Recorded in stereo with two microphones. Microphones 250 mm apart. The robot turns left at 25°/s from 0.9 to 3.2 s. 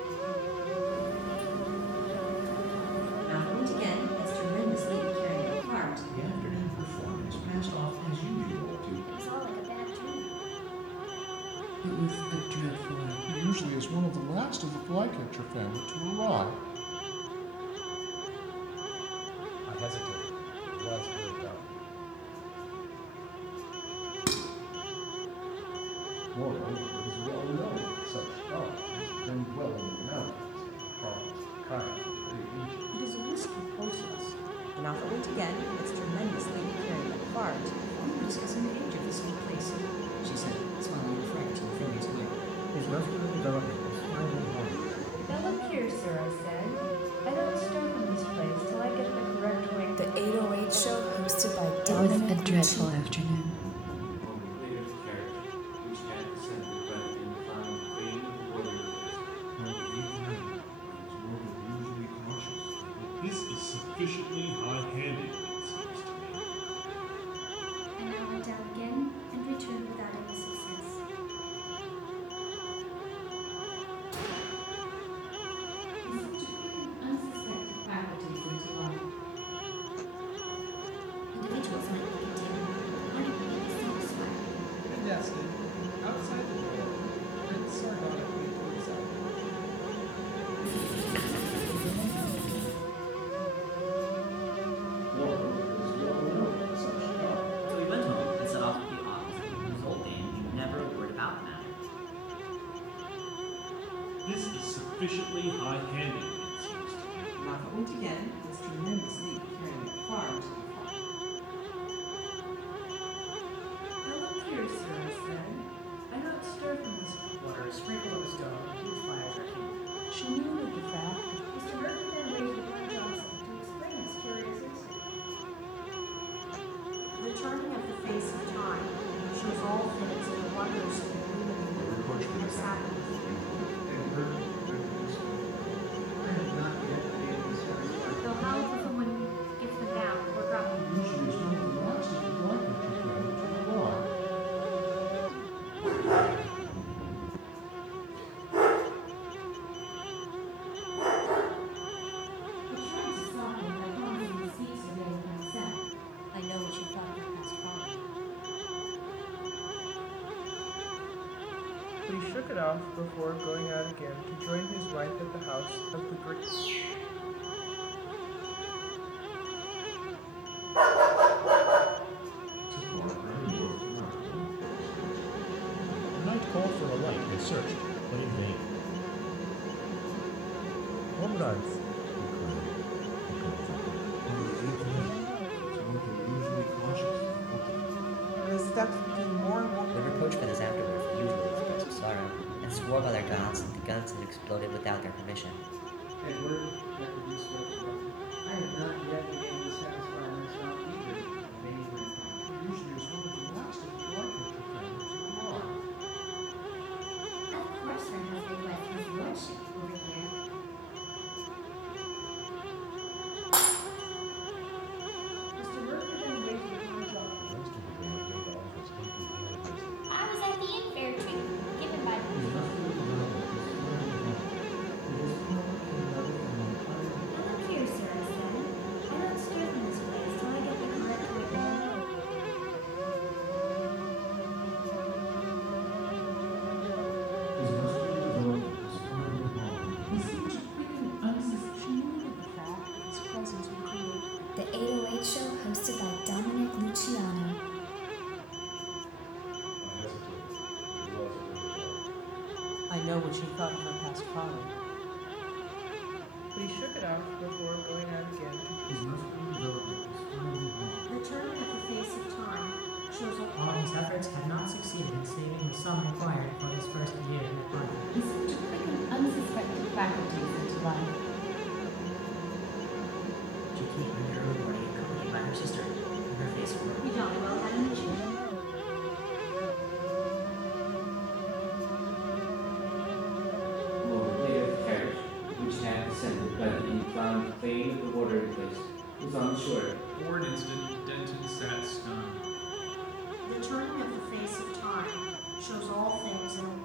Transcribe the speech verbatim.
Now, once again, that's tremendously carrying apart. The afternoon performance passed off as usual to... It's all like a bad dream. It was a dreadful one. He usually is one of the last of the flycatcher family to arrive. I hesitated. It was really dark. Moreover, it is well known that such stars then dwell in the mountains, province, kind, very ancient. It is a risky process. And now, once again, it's tremendously carrying apart. This is an age of the same place, she said, smiling and frank to the fingers here. His muscular development was finally hard. Bella Pierce, sir, I said. I don't stir from this place till I get the correct way. The eight oh eight show hosted by Dominic. It was a dreadful afternoon. This is sufficiently high-handed, it seems to me. And I went out again and returned without any success. He's such a good and unsuspected faculties into life. Individuals might be contained, or even be satisfied. And yes, outside the door, and sardonically points out. This is sufficiently high-handed, it seems to me. Now, once again, it's tremendously carrying apart. Bella Pierce, sir, I said. I don't stir from this water, sprinkle of the stone, huge fires are heated. She knew of the fact. Mister Murphy then raised the John Johnson to explain his curious incident. The turning of the face of time shows all things and the wonders of the human and has happened. They'll howl for someone gets them down or drop them. Usually it's one of the last of the flycatcher family to arrive. I tried to stop him by promising to speak today with myself. I know what you thought of your past father. But he shook it off before going out again to join his wife at the house of the great. The knight called for a light and searched, but in vain. Comrades, he cried. Usually cautious. The steps became more and more. The reproachment is afterwards usually expressed with sorrow, and swore by their gods that the guns had exploded without their permission. Edward, I have not yet been able to satisfy myself either. Usually is one of the last of the flycatcher family to arrive. Of course, her husband was his lordship over here. Mister Murphy then raised the contract. Most of the band made off as taking care of business. I was at the inn fair treat given by the The eight oh eight show hosted by Dominic Luciano. I know what she thought of her past father. But he shook it off before going out again. The turning of the face of time shows up. All his efforts had not succeeded in saving the sum required for his first year in the party. He's such quick and unsuspected faculties into life. She came in the early morning accompanied by her sister, and her face was we jolly well had an issue. But he found the plane of the watering place was on the shore. For an instant, Denton sat stunned. The turning of the face of time shows all things in a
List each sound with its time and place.
3.2 s a woman speaking: 45° right (ahead or behind), 5.5 m
6.1 s a man speaking: 50° right (ahead or behind), 3 m
9.1 s a woman speaking: 35° right (ahead or behind), 2 m
11.7 s a woman speaking: 45° right (ahead or behind), 1.5 m
13.3 s a man speaking: 25° right (ahead or behind), 1.3 m
19.7 s a man speaking: 15° left (ahead or behind), 1.5 m
24.3 s dishes clattering: 55° left (ahead or behind), 1.3 m
26.3 s a man speaking: 15° right (ahead or behind), 1.9 m
32.9 s a woman speaking: 15° right (ahead or behind), 1.3 m
34.8 s a woman speaking: 10° right (ahead or behind), 1.0 m
38.0 s a man speaking: 50° right (ahead or behind), 2 m
42.7 s a man speaking: 10° right (ahead or behind), 1.0 m
45.3 s a woman speaking: 5° right (ahead or behind), 1.7 m
50.0 s a woman speaking: 10° left (ahead or behind), 0.9 m
51.9 s a woman speaking: 5° right (ahead or behind), 1.0 m
54.2 s a man speaking: 5° left (ahead or behind), 6 m
59.6 s a man speaking: 50° right (ahead or behind), 2.5 m
63.2 s a man speaking: 30° right (ahead or behind), 2.5 m
68.0 s a woman speaking: 45° right (ahead or behind), 2.5 m
74.1 s a gunshot: 10° left (ahead or behind), 5.5 m
76.0 s a woman speaking: 65° right (ahead or behind), 5.5 m
81.3 s a woman speaking: 60° left (ahead or behind), 2 m
84.9 s a woman speaking: 45° right (ahead or behind), 1.3 m
90.6 s writing: 5° left (ahead or behind), 2.5 m
95.1 s a man speaking: 45° right (ahead or behind), 6.5 m
97.7 s a man speaking: 70° right (ahead or behind), 3 m
104.3 s a man speaking: 5° right (ahead or behind), 3 m
107.4 s a woman speaking: 10° left (ahead or behind), 6.5 m
114.0 s a woman speaking: 60° right (ahead or behind), 3 m
117.4 s a man speaking: 65° right (ahead or behind), 3.5 m
120.1 s a woman speaking: centre (ahead or behind), 1.3 m
121.5 s a woman speaking: 40° left (ahead or behind), 3.5 m
127.2 s a woman speaking: 10° left (ahead or behind), 3.5 m
131.8 s a man speaking: 5° right (ahead or behind), 2.5 m
133.9 s a man speaking: 55° right (ahead or behind), 5.5 m
138.2 s a woman speaking: 5° right (ahead or behind), 3 m
140.8 s a man speaking: 30° right (ahead or behind), 1.7 m
145.8 s a dog barking: 20° right (ahead or behind), 7.5 m
152.7 s a woman speaking: 40° right (ahead or behind), 4.5 m
156.3 s a woman speaking: 35° left (ahead or behind), 1.3 m
162.1 s a woman speaking: 10° left (ahead or behind), 1.0 m
166.4 s a bird: 60° left (ahead or behind), 3 m
170.8 s a dog barking: 25° right (ahead or behind), 6 m
172.6 s a man speaking: 75° right (ahead or behind), 4.5 m
176.2 s a man speaking: 20° left (ahead or behind), 1.1 m
181.2 s a man speaking: 10° left (ahead or behind), 0.9 m
184.3 s a man speaking: 30° left (ahead or behind), 3 m
188.4 s a woman speaking: 15° left (ahead or behind), 1.1 m
189.9 s a man speaking: 40° left (ahead or behind), 1.1 m
196.2 s a man speaking: 55° right (ahead or behind), 4 m
202.5 s a man speaking: 5° right (ahead or behind), 1.8 m
207.5 s a woman speaking: 45° right (ahead or behind), 4.5 m
213.5 s breaking glass: 20° right (ahead or behind), 6 m
215.6 s a woman speaking: 35° right (ahead or behind), 1.5 m
217.4 s a man speaking: 20° right (ahead or behind), 1.1 m
220.1 s a woman speaking: 25° left (ahead or behind), 2 m
222.3 s a man speaking: 25° right (ahead or behind), 1.7 m
227.3 s a woman speaking: 65° left (ahead or behind), 2.5 m
231.5 s a guitar: 40° right (ahead or behind), 0.7 m
237.6 s a man speaking: 25° left (ahead or behind), 5 m
240.1 s a woman speaking: 65° right (ahead or behind), 3.5 m
241.8 s a woman speaking: 10° right (ahead or behind), 1.8 m
244.6 s a woman speaking: 30° left (ahead or behind), 1.2 m
249.8 s a man speaking: centre (ahead or behind), 5 m
252.9 s a woman speaking: 15° right (ahead or behind), 1.2 m
256.6 s a woman speaking: 40° right (ahead or behind), 1.1 m
258.9 s a man speaking: 70° left (ahead or behind), 2.5 m
261.1 s a woman speaking: 15° left (ahead or behind), 5 m
263.6 s a man speaking: 65° left (ahead or behind), 2.5 m
268.1 s a woman speaking: 5° left (ahead or behind), 2 m
273.8 s a man speaking: 45° right (ahead or behind), 3.5 m
277.0 s a woman speaking: 5° left (ahead or behind), 2.5 m
284.0 s a man speaking: 5° left (ahead or behind), 5.5 m
290.2 s a man speaking: 70° left (ahead or behind), 3.5 m
293.5 s a woman speaking: 60° right (ahead or behind), 3 m